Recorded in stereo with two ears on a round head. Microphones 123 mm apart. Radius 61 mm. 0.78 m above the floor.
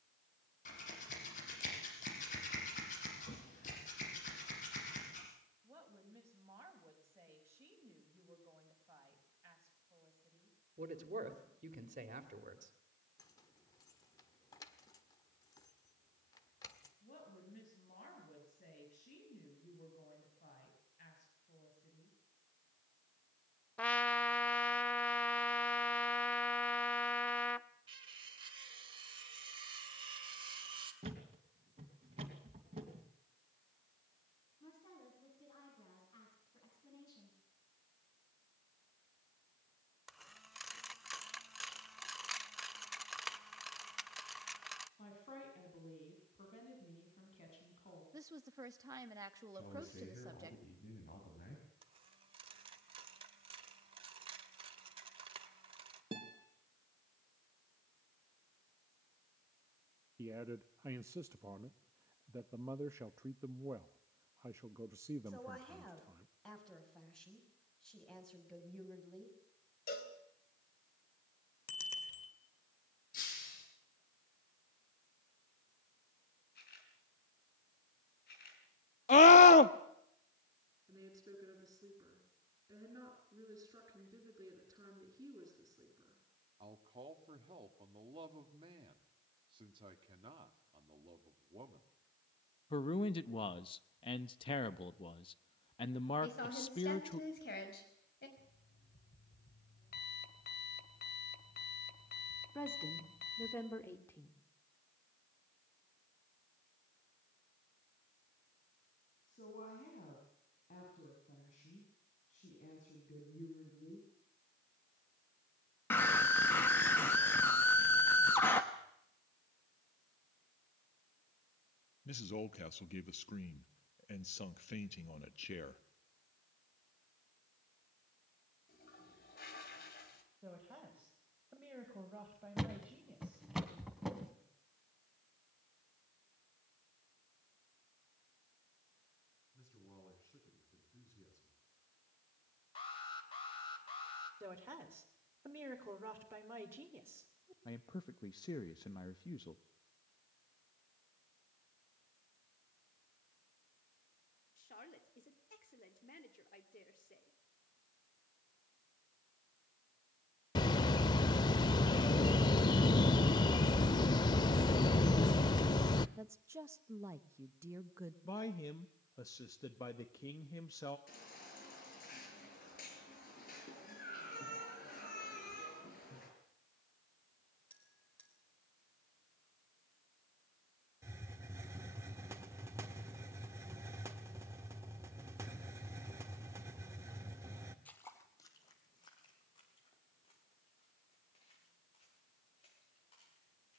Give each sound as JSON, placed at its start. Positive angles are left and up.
{"t": 0.7, "sound": "scissors", "side_deg": 60, "distance_m": 5.5}
{"t": 5.6, "sound": "a woman speaking", "side_deg": -20, "distance_m": 5.5}
{"t": 10.8, "sound": "a man speaking", "side_deg": -60, "distance_m": 2.5}
{"t": 13.2, "sound": "keys jangling", "side_deg": 25, "distance_m": 1.6}
{"t": 17.0, "sound": "a woman speaking", "side_deg": 60, "distance_m": 6.0}
{"t": 23.8, "sound": "a trumpet", "side_deg": 10, "distance_m": 0.5}
{"t": 27.9, "sound": "cutlery clinking", "side_deg": -40, "distance_m": 2.5}
{"t": 31.0, "sound": "a thud", "side_deg": -45, "distance_m": 3.0}
{"t": 34.6, "sound": "a woman speaking", "side_deg": 35, "distance_m": 9.5}
{"t": 40.1, "sound": "a dropped coin", "side_deg": 0, "distance_m": 0.5}
{"t": 45.0, "sound": "a woman speaking", "side_deg": 50, "distance_m": 6.5}
{"t": 48.1, "sound": "a woman speaking", "side_deg": -25, "distance_m": 1.4}
{"t": 49.5, "sound": "a man speaking", "side_deg": 60, "distance_m": 4.5}
{"t": 51.8, "sound": "a dropped coin", "side_deg": -40, "distance_m": 1.5}
{"t": 56.1, "sound": "a guitar", "side_deg": -40, "distance_m": 2.5}
{"t": 60.2, "sound": "a man speaking", "side_deg": -20, "distance_m": 0.5}
{"t": 65.3, "sound": "a woman speaking", "side_deg": 5, "distance_m": 5.5}
{"t": 69.9, "sound": "a cowbell", "side_deg": 75, "distance_m": 3.5}
{"t": 71.7, "sound": "a bicycle bell", "side_deg": 45, "distance_m": 2.5}
{"t": 73.1, "sound": "breaking glass", "side_deg": 70, "distance_m": 5.0}
{"t": 76.5, "sound": "a camera shutter", "side_deg": 80, "distance_m": 5.5}
{"t": 79.1, "sound": "a scream", "side_deg": 55, "distance_m": 1.1}
{"t": 80.9, "sound": "a woman speaking", "side_deg": -25, "distance_m": 9.5}
{"t": 86.6, "sound": "a man speaking", "side_deg": -35, "distance_m": 1.7}
{"t": 92.7, "sound": "a man speaking", "side_deg": 40, "distance_m": 0.9}
{"t": 96.2, "sound": "a woman speaking", "side_deg": 80, "distance_m": 5.5}
{"t": 98.4, "sound": "an alarm clock", "side_deg": 75, "distance_m": 2.0}
{"t": 102.5, "sound": "a woman speaking", "side_deg": 15, "distance_m": 2.5}
{"t": 109.3, "sound": "a woman speaking", "side_deg": 60, "distance_m": 5.5}
{"t": 115.9, "sound": "a scream", "side_deg": 15, "distance_m": 1.2}
{"t": 122.0, "sound": "a man speaking", "side_deg": 50, "distance_m": 0.8}
{"t": 128.7, "sound": "a toilet flushing", "side_deg": 75, "distance_m": 2.5}
{"t": 130.4, "sound": "a woman speaking", "side_deg": -10, "distance_m": 4.0}
{"t": 132.6, "sound": "a thud", "side_deg": 0, "distance_m": 1.9}
{"t": 139.5, "sound": "a man speaking", "side_deg": 20, "distance_m": 8.0}
{"t": 142.8, "sound": "an alarm", "side_deg": 40, "distance_m": 3.0}
{"t": 144.4, "sound": "a woman speaking", "side_deg": -15, "distance_m": 2.5}
{"t": 147.7, "sound": "a man speaking", "side_deg": 30, "distance_m": 0.8}
{"t": 154.6, "sound": "a woman speaking", "side_deg": 65, "distance_m": 2.5}
{"t": 160.6, "sound": "a bird", "side_deg": 30, "distance_m": 0.5}
{"t": 166.2, "sound": "a woman speaking", "side_deg": -20, "distance_m": 0.9}
{"t": 168.2, "sound": "a man speaking", "side_deg": 25, "distance_m": 1.0}
{"t": 171.1, "sound": "a baby crying", "side_deg": 70, "distance_m": 7.0}
{"t": 177.7, "sound": "a bell", "side_deg": 10, "distance_m": 3.5}
{"t": 181.0, "sound": "a hiss", "side_deg": -20, "distance_m": 1.5}
{"t": 187.8, "sound": "footsteps", "side_deg": 10, "distance_m": 1.4}